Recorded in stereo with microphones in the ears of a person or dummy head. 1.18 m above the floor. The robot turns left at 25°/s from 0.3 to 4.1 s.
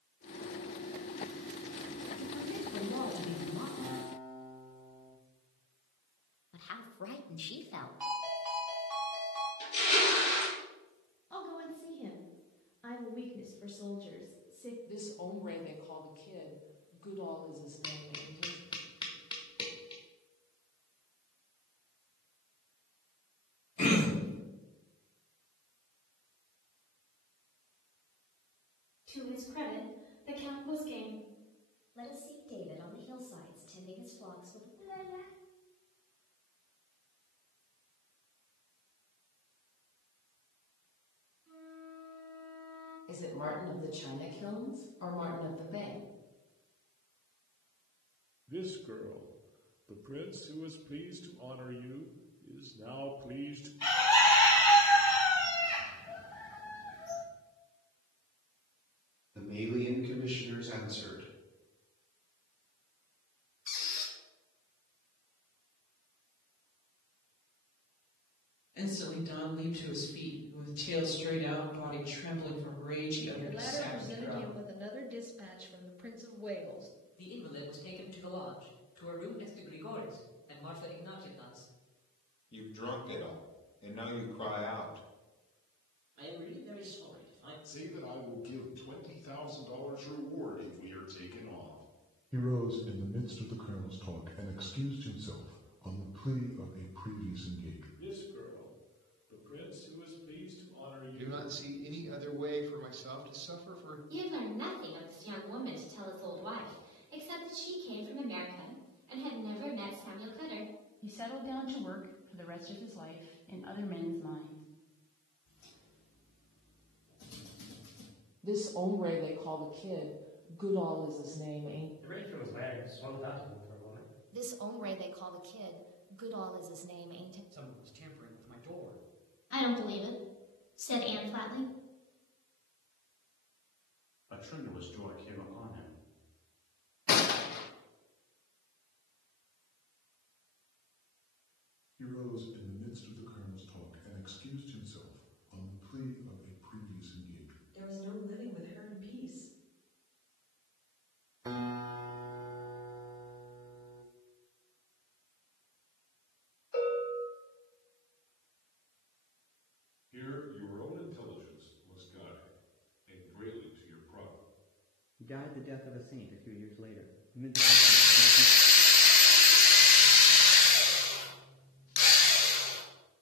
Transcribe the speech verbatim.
But how frightened she felt. I'll go and see him. I have a weakness for soldiers. Sick. This hombre they call the kid, Goodall is his name. To his credit, the Count was game. Let us seek David on the hillsides, tending his flocks with Lala. Is it Martin of the China Kilns or Martin of the Bay? This girl, the prince who was pleased to honor you, is now pleased. The Malian commissioners answered. Instantly Don leaped to his feet, with tail straight out, body trembling from rage. He uttered a savage presented him with another dispatch from the Prince of Wales. The invalid was taken to the lodge, to a room next to Grigoris and Martha Ignatievna's. You've drunk it all, and now you cry out. I am really very sorry to find. Say that I will give twenty thousand dollars reward if we are taken off. He rose in the midst of the colonel's talk and excused himself on the plea of a previous engagement. This girl, the prince who is pleased to honor you. I do not see any other way for myself to suffer for. You have learned nothing of this young woman to tell his old wife, except that she came from America and had never met Samuel Cutter. He settled down to work for the rest of his life in other men's minds. This hombre they call the kid, Goodall is his name, ain't? The rage from his wagon swung without him for a moment. This hombre they call the kid, Goodall is his name, ain't it? Someone was tampering with my door. I don't believe it, said Anne flatly. A tremulous joy came upon him. He rose in the midst of the colonel's talk and excused himself on the plea of a previous engagement. There was no living with her in peace. Here your own intelligence was guided, and greatly to your profit. He died the death of a saint a few years later. Amid the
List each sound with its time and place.
2.2 s a man speaking: 115° left, 1.0 m; by 3.7 s 80° left, 1.0 m
3.8 s a guitar: 15° right (ahead or behind), 2.5 m; by 5.2 s 20° right (ahead or behind), 2.5 m
6.5 s a woman speaking: 65° left (ahead or behind), 0.8 m
8.0 s a ringtone: 10° right (ahead or behind), 3 m
9.6 s crushing: 30° left (ahead or behind), 3 m
11.3 s a woman speaking: 10° left (ahead or behind), 1.2 m
14.9 s a woman speaking: 45° left (ahead or behind), 1.1 m
17.8 s tapping: 20° left (ahead or behind), 1.0 m
23.8 s throat clearing: 35° left (ahead or behind), 3 m
29.1 s a woman speaking: 40° left (ahead or behind), 3 m
31.9 s a woman speaking: 30° left (ahead or behind), 1.7 m
34.8 s a child speaking: 15° left (ahead or behind), 0.9 m
41.5 s a flute: 5° left (ahead or behind), 2 m
43.1 s a woman speaking: 75° left (ahead or behind), 1.8 m
48.5 s a man speaking: 10° right (ahead or behind), 0.7 m
53.8 s a bird: 15° left (ahead or behind), 1.3 m
59.4 s a man speaking: 5° right (ahead or behind), 2.5 m
63.7 s a squeak: 45° left (ahead or behind), 1.3 m
68.8 s a woman speaking: 50° left (ahead or behind), 2 m
73.5 s a woman speaking: 10° right (ahead or behind), 1.3 m
77.2 s a man speaking: 80° left, 2 m
82.5 s a man speaking: 30° left (ahead or behind), 1.6 m
86.2 s a man speaking: 45° right (ahead or behind), 3.5 m
87.7 s a man speaking: 75° left (ahead or behind), 1.8 m
92.3 s a man speaking: centre (ahead or behind), 0.8 m
98.0 s a man speaking: 80° left, 2.5 m
101.2 s a man speaking: 60° right (ahead or behind), 1.1 m
104.1 s a woman speaking: 20° right (ahead or behind), 3.5 m
111.0 s a woman speaking: 10° left (ahead or behind), 1.1 m
115.5 s footsteps: 60° left (ahead or behind), 3.5 m; by 118.2 s 70° left (ahead or behind), 3.5 m
118.4 s a woman speaking: 20° right (ahead or behind), 0.7 m
122.0 s a man speaking: 15° left (ahead or behind), 3.5 m
124.3 s a woman speaking: 70° right (ahead or behind), 0.9 m
127.5 s a man speaking: 50° right (ahead or behind), 1.4 m
129.5 s a woman speaking: 80° left, 1.5 m
134.3 s a man speaking: 65° left (ahead or behind), 1.9 m
137.1 s a gunshot: 50° left (ahead or behind), 0.6 m
142.0 s a man speaking: 75° left (ahead or behind), 2 m
147.7 s a woman speaking: 25° left (ahead or behind), 3.5 m
151.4 s a guitar: 25° right (ahead or behind), 0.6 m
156.7 s a bell: 50° left (ahead or behind), 1.8 m
160.1 s a man speaking: 35° left (ahead or behind), 2.5 m
165.2 s a man speaking: 10° left (ahead or behind), 0.6 m
167.6 s a drill: 45° left (ahead or behind), 1.3 m